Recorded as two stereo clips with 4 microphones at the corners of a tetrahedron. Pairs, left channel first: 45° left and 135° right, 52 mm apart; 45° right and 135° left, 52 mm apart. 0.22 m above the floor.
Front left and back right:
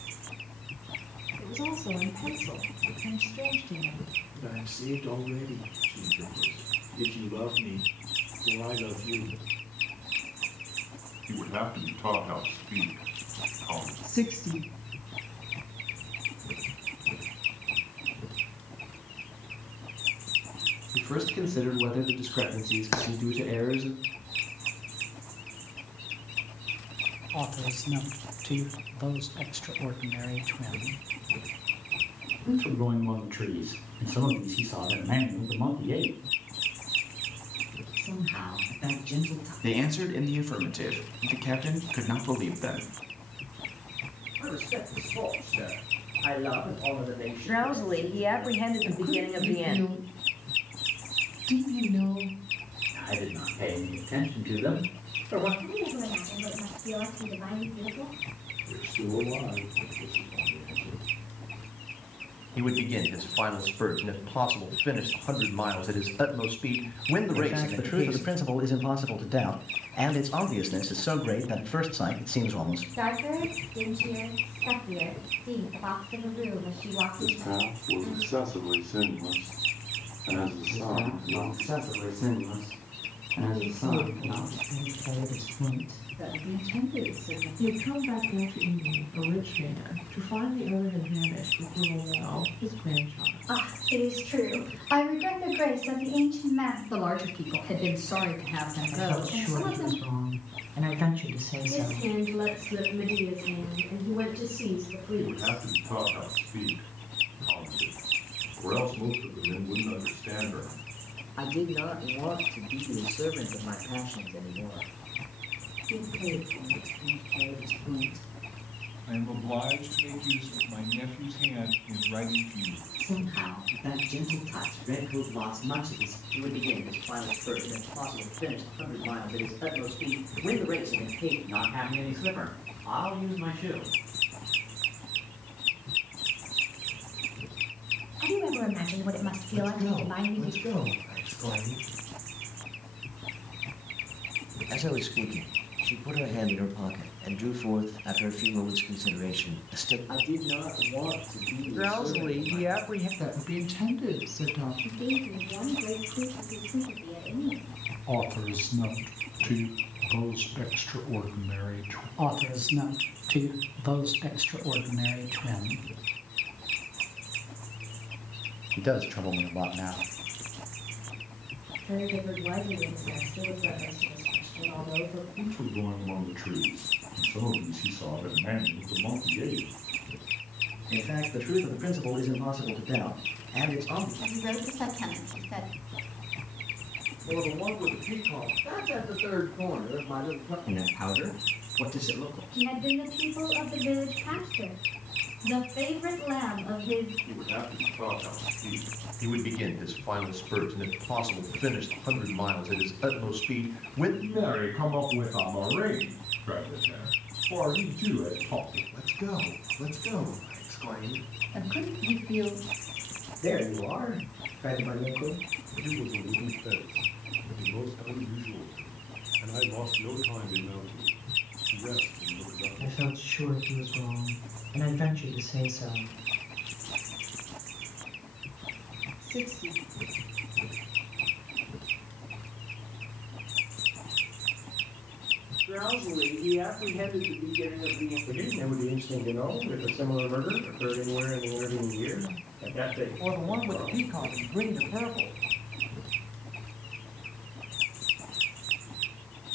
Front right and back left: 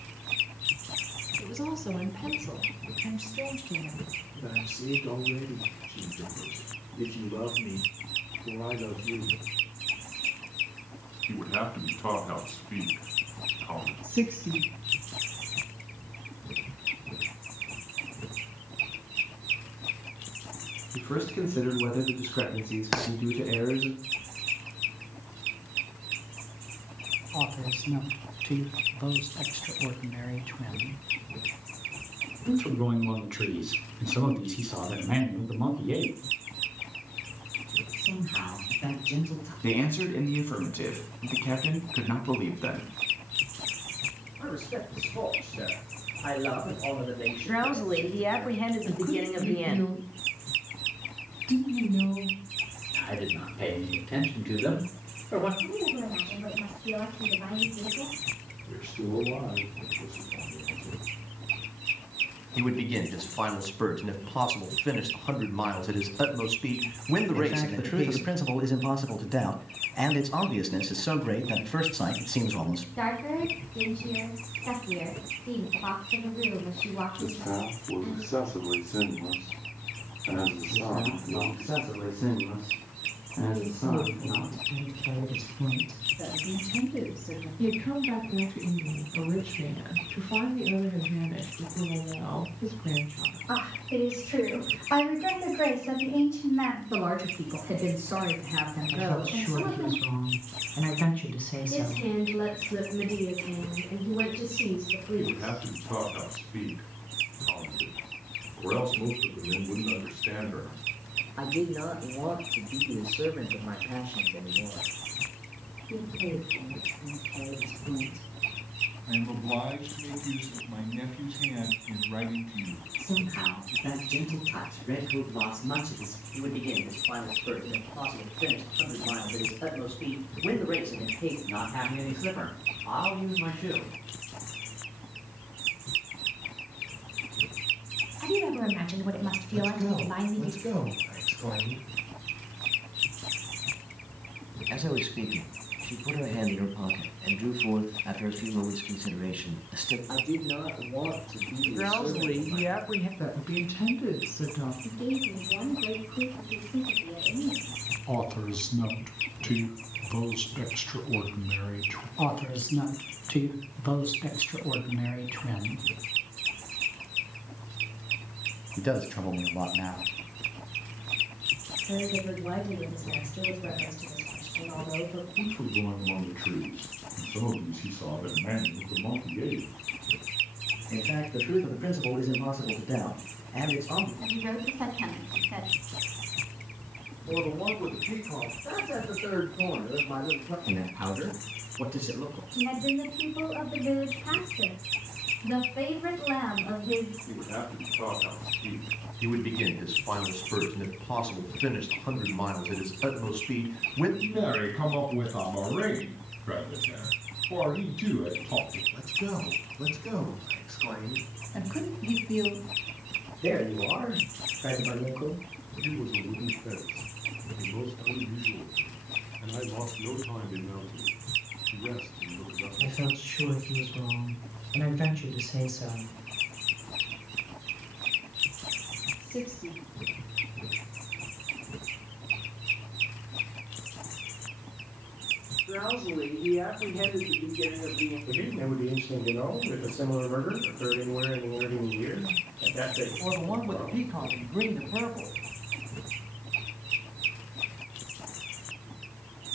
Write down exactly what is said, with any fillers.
It was also in pencil, which seemed strange to him. But I see it already, she interposed. If you love me, or I love you. He would have to be taught how to speak. Thomas. Sixty. He first considered whether the discrepancies could be due to errors of author's note to those extraordinary twins. Twins were growing among the trees, and some of these he saw that Manuel the monkey ate. Somehow, that gentle touch. They answered in the affirmative, but the captain could not believe them. I respect the Scotch, sir. I love and honor the nation. Drowsily, he apprehended the beginning of the end. Didn't you know? I did not pay any attention to them. For what? Have you ever imagined what it must feel like to be divinely beautiful? We're still alive, was the calming answer. He would begin his final spurt, and if possible, finish the hundred miles at his utmost speed, win the race. In fact, the truth of the principle is impossible to doubt, and its obviousness is so great that at first sight it seems almost darker, dingier, stuckier, seeing at the box of a room as she walked. This path was excessively sinuous, and as the sun not excessively sinuous, and as the sun not and carried his point. That would be intended, said he. He had come back there to England, a rich man, to find the other had vanished with Romeo, his grandchild. Ah, it is true. I regret the grace of the ancient man. The larger people had been sorry to have them go. I felt sure he was wrong, and I ventured to say so. His hand let slip Medea's hand, and he went to seize the fleece. He would have to be taught how to speak, commented, or else most of the men wouldn't understand her. I did not want to be the servant of my passions anymore. He had paid for it and carried his point. I am obliged to make use of my nephew's hand in writing to you. Somehow, with that gentle touch, Redcoat lost much of his. He would begin his final spurt, and if possible, finish the hundred miles at his utmost speed, win the race, and in haste. Not having any slipper, I'll use my shoe. Have you ever imagined what it must feel like to be divinely beautiful? Let's go, I exclaimed. As I was speaking, she put her hand in her pocket and drew forth, after a few moments' consideration, a still. I did not want to be the drowsily, he apprehended. That would be intended, said Tom. He gave me one great proof of his sympathy at any age. Author's note to those extraordinary twins. Author's note to those extraordinary twins. He does trouble me a lot now. Harry differed widely with his master with reference to this question, although for twins were growing among the trees, and some of these he saw that Manuel the monkey ate. In fact, the truth of the principle is impossible to doubt, and it's obvious. When he wrote to Sir Clement, he said, or the one with the peacock. That's at the third corner of my little cup. In that powder? What does it look like? She had been the pupil of the village pastor, the favorite lamb of his. He would have to be taught how to speak. He would begin his final spurt, and if possible, finish the hundred miles at his utmost speed, win. Mary, come up with a marine, cried the tenor, for he too had talked it. Let's go, let's go, I exclaimed. And couldn't he feel? There you are, cried the barnacle. It was a wooden fence, a most unusual thing, and I lost no time in mounting it, to rest and look about. I felt sure he was wrong, and I ventured to say so. Sixty. Drowsily, he apprehended the beginning of the end. It would be interesting to know if a similar murder occurred anywhere in the intervening year at that date. Or the one with the peacock in green and purple.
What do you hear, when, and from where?
1.4 s a woman speaking: 35° left, 1.5 m; by 4.1 s 70° left, 2.5 m
4.3 s a man speaking: 30° right, 5.5 m
11.3 s a man speaking: 100° right, 1.9 m
14.0 s a woman speaking: 110° left, 3 m
20.9 s a man speaking: 40° right, 1.8 m
22.9 s writing: 45° left, 0.8 m
27.3 s a man speaking: 25° right, 1.0 m
32.5 s a man speaking: 150° right, 1.8 m
38.0 s a man speaking: 20° right, 5 m
39.6 s a man speaking: 40° right, 1.8 m
44.4 s a man speaking: 70° right, 3.5 m
47.5 s a woman speaking: 5° left, 1.4 m
48.8 s a woman speaking: 60° right, 1.8 m
53.0 s a man speaking: 105° right, 4 m
55.6 s a woman speaking: 15° right, 6 m
58.7 s a man speaking: 5° left, 4.5 m
62.6 s a man speaking: 40° left, 1.3 m
67.3 s a man speaking: 25° left, 1.0 m
73.0 s a woman speaking: 90° right, 1.6 m
77.2 s a man speaking: 50° right, 8 m
80.7 s a man speaking: 40° right, 2 m
83.5 s a woman speaking: 40° left, 2 m
86.2 s a woman speaking: 100° right, 3 m
87.6 s a woman speaking: 25° left, 3 m
93.5 s a woman speaking: 35° right, 8 m
96.9 s a woman speaking: 100° left, 2.5 m
98.9 s a woman speaking: 90° right, 2 m
101.7 s a woman speaking: 85° right, 2.5 m
105.2 s a man speaking: 130° right, 2.0 m
111.4 s a man speaking: 80° left, 2 m
115.9 s a woman speaking: 35° right, 6.5 m
119.1 s a man speaking: 145° left, 1.7 m
123.0 s a man speaking: 60° right, 5.5 m
126.3 s a man speaking: 5° left, 5 m
131.5 s a man speaking: 65° right, 4 m
138.2 s a woman speaking: 65° left, 1.6 m
139.5 s a man speaking: 50° left, 3.5 m
144.7 s a man speaking: 130° left, 1.0 m
150.1 s a man speaking: 35° left, 3.5 m
151.8 s a woman speaking: 55° right, 1.1 m
153.2 s a woman speaking: 50° right, 1.8 m
154.8 s a woman speaking: straight ahead, 7.5 m
158.1 s a man speaking: 25° left, 1.3 m
162.2 s a man speaking: 85° right, 1.3 m
168.8 s a man speaking: 65° right, 1.0 m
171.8 s a woman speaking: 90° right, 4.5 m
175.4 s a man speaking: 60° right, 1.5 m
180.9 s a man speaking: 35° right, 3 m
184.2 s a woman speaking: 110° left, 1.7 m
187.3 s a man speaking: 10° right, 3 m
188.6 s a woman speaking: 20° right, 6.5 m
190.7 s a man speaking: 85° left, 2.0 m
192.5 s a woman speaking: 20° right, 6.5 m
197.3 s a man speaking: 55° right, 5.5 m
199.2 s a man speaking: 20° right, 1.5 m
204.2 s a man speaking: 145° right, 2 m
208.9 s a man speaking: 30° left, 3 m
211.5 s a woman speaking: 5° left, 1.4 m
213.4 s a man speaking: 35° left, 3.5 m
215.8 s a man speaking: 100° right, 1.4 m
222.8 s a woman speaking: 40° left, 4 m
229.2 s a woman speaking: 95° right, 4 m
235.7 s a woman speaking: 70° right, 6 m
238.3 s a man speaking: 10° right, 6 m
243.2 s a man speaking: 165° left, 1.1 m